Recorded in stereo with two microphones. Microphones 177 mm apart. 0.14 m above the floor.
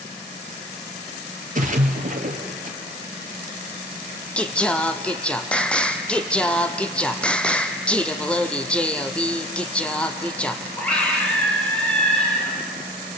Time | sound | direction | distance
1.6 | a splash | 45° right (ahead or behind) | 2.5 m
4.4 | singing | 5° left (ahead or behind) | 1.5 m
10.8 | a scream | 5° left (ahead or behind) | 6 m